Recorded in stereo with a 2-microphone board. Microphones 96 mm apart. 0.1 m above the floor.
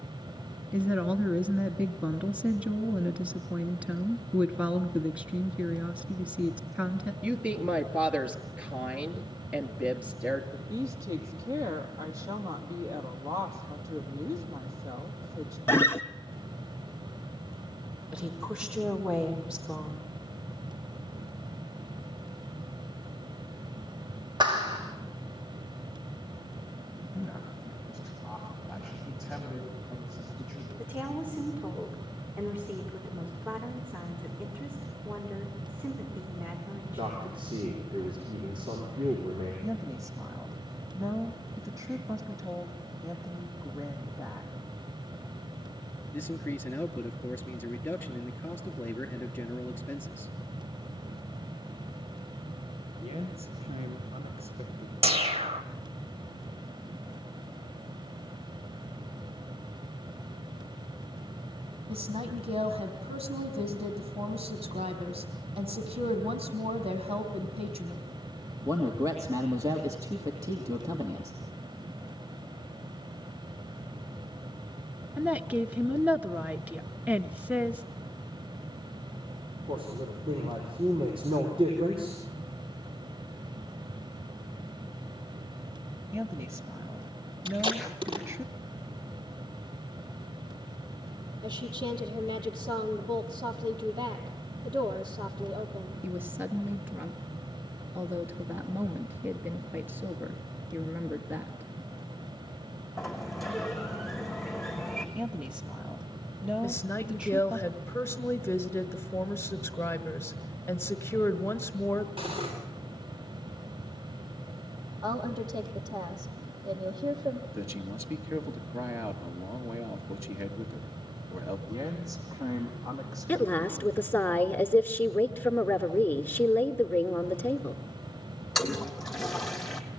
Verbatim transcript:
"Is that all there is in that big bundle?" said Joel in a disappointed tone, who had followed with extreme curiosity to see its contents. "You think my father's kind?" And Bibbs stared. "If Beast takes care, I shall not be at a loss how to amuse myself," said Joel. But he pushed her away and was gone. The tale was soon told and received with the most flattering signs of interest, wonder, sympathy, and admiration. Doc could see there was even some guilt remaining. Anthony smiled. No, if the truth must be told, Anthony grinned back. This increase in output, of course, means a reduction in the cost of labor and of general expenses. The ants came unexpectedly. Miss Nightingale had personally visited the former subscribers and secured once more their help and patronage. One regrets Mademoiselle is too fatigued to accompany us. And that gave him another idea, and he says, "Of course, a little thing like you makes no difference." Anthony smiled. No, the truth. As she chanted her magic song, the bolt softly drew back, the door softly opened. He was suddenly drunk, although till that moment he had been quite sober. He remembered that. Anthony smiled. No, Miss Nightingale had personally visited the former subscribers and secured once more. "I'll undertake the task, and you'll hear from..." That she must be careful to cry out a long way off what she had with her, or else the ends came unexpectedly. At last, with a sigh, as if she waked from a reverie, she laid the ring on the table.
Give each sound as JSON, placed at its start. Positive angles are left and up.
{"t": 0.7, "sound": "a woman speaking", "side_deg": -10, "distance_m": 1.6}
{"t": 7.2, "sound": "a woman speaking", "side_deg": -15, "distance_m": 2.0}
{"t": 10.5, "sound": "a woman speaking", "side_deg": -30, "distance_m": 4.0}
{"t": 15.7, "sound": "a guitar", "side_deg": 25, "distance_m": 1.0}
{"t": 18.1, "sound": "a woman speaking", "side_deg": -10, "distance_m": 4.0}
{"t": 24.4, "sound": "a clap", "side_deg": -45, "distance_m": 5.0}
{"t": 27.1, "sound": "a man speaking", "side_deg": 0, "distance_m": 6.0}
{"t": 30.8, "sound": "a woman speaking", "side_deg": -15, "distance_m": 7.5}
{"t": 37.0, "sound": "a man speaking", "side_deg": -55, "distance_m": 6.5}
{"t": 39.6, "sound": "a woman speaking", "side_deg": -30, "distance_m": 4.5}
{"t": 46.1, "sound": "a man speaking", "side_deg": 25, "distance_m": 2.5}
{"t": 53.0, "sound": "a man speaking", "side_deg": -80, "distance_m": 5.5}
{"t": 55.0, "sound": "a whoosh", "side_deg": -80, "distance_m": 1.4}
{"t": 61.9, "sound": "a woman speaking", "side_deg": -75, "distance_m": 5.5}
{"t": 68.7, "sound": "a man speaking", "side_deg": -35, "distance_m": 2.5}
{"t": 75.2, "sound": "a woman speaking", "side_deg": -15, "distance_m": 1.1}
{"t": 79.7, "sound": "a man speaking", "side_deg": -60, "distance_m": 5.5}
{"t": 86.1, "sound": "a woman speaking", "side_deg": -25, "distance_m": 2.0}
{"t": 87.5, "sound": "tape being pulled", "side_deg": -55, "distance_m": 3.5}
{"t": 91.4, "sound": "a woman speaking", "side_deg": -45, "distance_m": 3.5}
{"t": 96.0, "sound": "a woman speaking", "side_deg": -20, "distance_m": 1.4}
{"t": 103.0, "sound": "a sliding door", "side_deg": 0, "distance_m": 4.0}
{"t": 105.2, "sound": "a woman speaking", "side_deg": -10, "distance_m": 2.5}
{"t": 106.6, "sound": "a woman speaking", "side_deg": 25, "distance_m": 1.5}
{"t": 112.2, "sound": "cutlery clinking", "side_deg": -65, "distance_m": 8.5}
{"t": 115.0, "sound": "a woman speaking", "side_deg": -45, "distance_m": 4.0}
{"t": 117.5, "sound": "a man speaking", "side_deg": -30, "distance_m": 2.0}
{"t": 121.7, "sound": "a man speaking", "side_deg": -35, "distance_m": 7.0}
{"t": 123.3, "sound": "a woman speaking", "side_deg": 20, "distance_m": 1.2}
{"t": 128.6, "sound": "a toilet flushing", "side_deg": 5, "distance_m": 3.0}